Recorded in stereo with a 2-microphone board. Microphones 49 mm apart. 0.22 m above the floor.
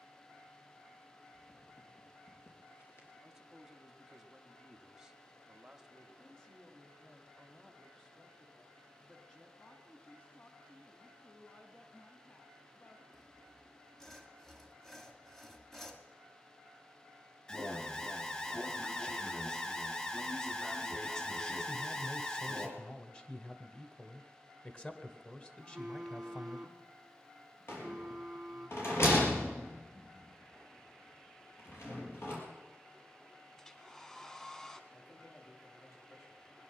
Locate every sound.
1.3 s footsteps: 65° left (ahead or behind), 2.5 m; by 3.1 s 50° left (ahead or behind), 4 m
3.2 s a man speaking: 10° right (ahead or behind), 1.1 m
6.2 s a woman speaking: 10° left (ahead or behind), 1.5 m
9.6 s a woman speaking: 40° left (ahead or behind), 1.5 m
13.1 s sawing: 5° left (ahead or behind), 1.5 m
17.5 s an alarm: 15° left (ahead or behind), 2.5 m
21.7 s a man speaking: 20° left (ahead or behind), 1.3 m
25.6 s a phone buzzing: centre (ahead or behind), 2.5 m
27.7 s a rattle: 55° left (ahead or behind), 5 m
33.6 s a hair dryer: 10° left (ahead or behind), 1.4 m
34.9 s a man speaking: 70° left (ahead or behind), 7 m